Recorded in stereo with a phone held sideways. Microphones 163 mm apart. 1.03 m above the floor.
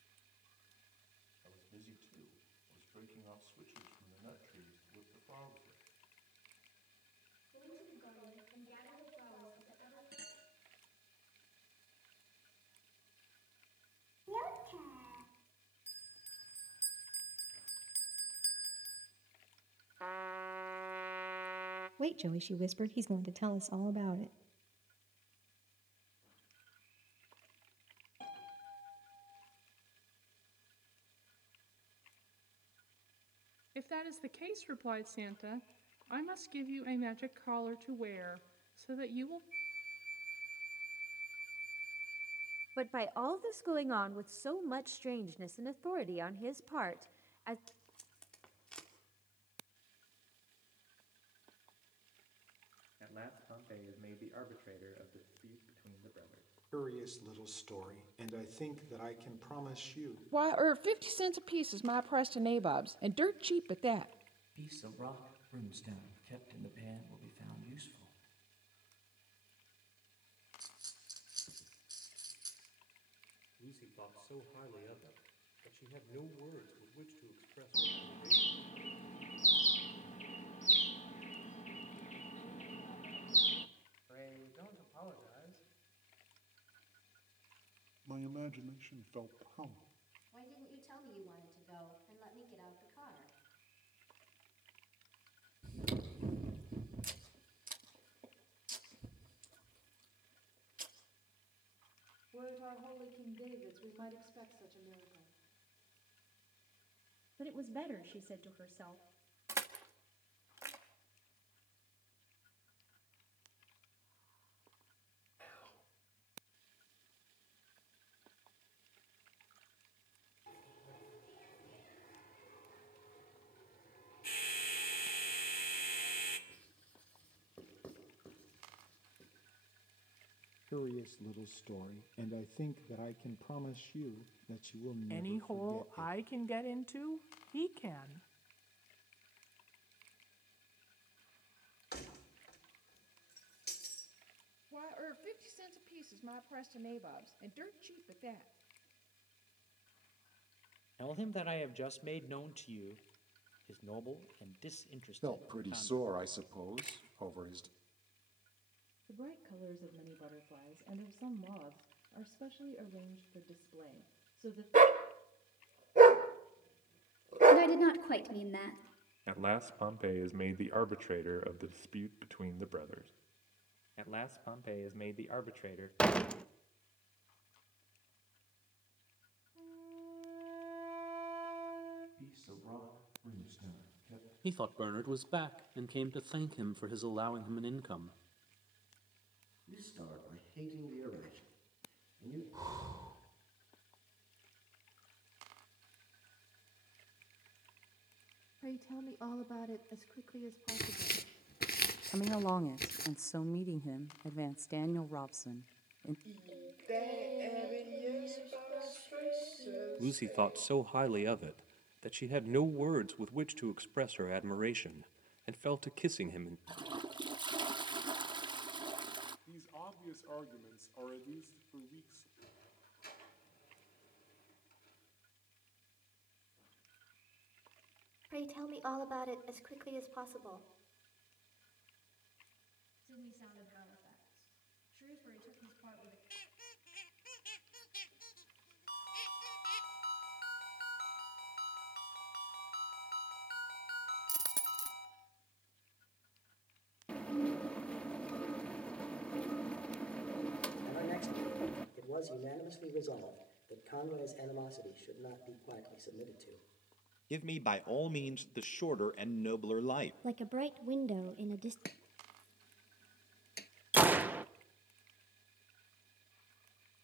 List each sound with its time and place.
1.4 s a man speaking: 50° right (ahead or behind), 5.5 m
7.5 s a woman speaking: 70° left (ahead or behind), 9.5 m
10.1 s a clink: 85° right, 7 m
14.3 s a child speaking: 15° right (ahead or behind), 3 m
15.9 s a bell: 40° left (ahead or behind), 2 m
20.0 s a trumpet: 10° right (ahead or behind), 0.8 m
22.0 s a woman speaking: 40° right (ahead or behind), 0.8 m
28.2 s a piano: 60° left (ahead or behind), 8 m
33.8 s a woman speaking: 80° right, 1.0 m
39.5 s a flute: 65° left (ahead or behind), 5 m
42.8 s a woman speaking: 15° right (ahead or behind), 0.5 m
47.7 s tape being pulled: 5° left (ahead or behind), 2.5 m
53.0 s a man speaking: 75° right (ahead or behind), 2.5 m
56.7 s a man speaking: centre (ahead or behind), 3.5 m
60.3 s a woman speaking: 35° right (ahead or behind), 0.6 m
64.5 s a man speaking: 85° right, 5.5 m
70.6 s a dropped coin: 25° right (ahead or behind), 3 m
73.6 s a man speaking: 70° left (ahead or behind), 3 m
77.7 s a bird: 45° left (ahead or behind), 1.2 m
84.1 s a man speaking: 20° left (ahead or behind), 4.5 m
88.0 s a man speaking: 45° right (ahead or behind), 1.5 m
90.3 s a woman speaking: 5° left (ahead or behind), 8.5 m
95.6 s chewing: 55° right (ahead or behind), 2.5 m
102.3 s a woman speaking: 30° right (ahead or behind), 3.5 m
107.4 s a woman speaking: 15° right (ahead or behind), 1.8 m
109.5 s crushing: 15° right (ahead or behind), 1.6 m
115.4 s whispering: 10° left (ahead or behind), 2.5 m
120.5 s a bell: 65° left (ahead or behind), 2.5 m
126.5 s writing: 10° left (ahead or behind), 5 m
130.7 s a man speaking: 55° left (ahead or behind), 0.6 m
135.1 s a woman speaking: 15° left (ahead or behind), 0.8 m
141.9 s keys jangling: 85° left, 2.5 m
144.7 s a woman speaking: 55° right (ahead or behind), 1.5 m
151.0 s a man speaking: 45° left (ahead or behind), 1.0 m
155.2 s a man speaking: 30° right (ahead or behind), 1.5 m
156.8 s a camera shutter: 50° left (ahead or behind), 2 m
159.1 s a woman speaking: 55° right (ahead or behind), 1.7 m
164.7 s a dog barking: 50° right (ahead or behind), 1.2 m
167.5 s a woman speaking: 75° left (ahead or behind), 2.5 m
169.3 s a man speaking: 45° right (ahead or behind), 1.2 m
174.0 s a man speaking: 45° left (ahead or behind), 1.1 m
176.0 s a door slam: 5° left (ahead or behind), 0.6 m
179.6 s a flute: 35° right (ahead or behind), 3.5 m
182.2 s a man speaking: 65° right (ahead or behind), 6.5 m
184.4 s a man speaking: 30° right (ahead or behind), 0.8 m
189.7 s a man speaking: 60° right (ahead or behind), 7 m
192.5 s breathing: 20° right (ahead or behind), 3.5 m
198.6 s a woman speaking: 15° left (ahead or behind), 1.6 m
200.7 s tearing paper: 70° left (ahead or behind), 1.1 m
202.1 s a woman speaking: 15° left (ahead or behind), 0.5 m
206.2 s singing: 60° right (ahead or behind), 2.0 m
210.0 s a man speaking: 55° right (ahead or behind), 0.6 m
216.7 s a toilet flushing: 30° right (ahead or behind), 0.6 m
219.5 s a man speaking: 15° left (ahead or behind), 2 m
222.4 s a sliding door: 65° left (ahead or behind), 7.5 m
228.3 s a woman speaking: 10° right (ahead or behind), 2.5 m
233.0 s a woman speaking: 80° right, 7 m
236.3 s a squeak: 60° left (ahead or behind), 0.6 m
238.9 s a ringtone: 80° left, 4.5 m
244.3 s a dropped coin: 25° right (ahead or behind), 0.5 m
247.1 s dishes clattering: 5° left (ahead or behind), 1.0 m
250.9 s a man speaking: 80° left, 4 m
257.3 s a man speaking: 50° left (ahead or behind), 0.7 m
260.2 s a woman speaking: 45° right (ahead or behind), 0.7 m
261.9 s chopping: 80° left, 0.7 m
263.9 s a gunshot: 10° right (ahead or behind), 0.8 m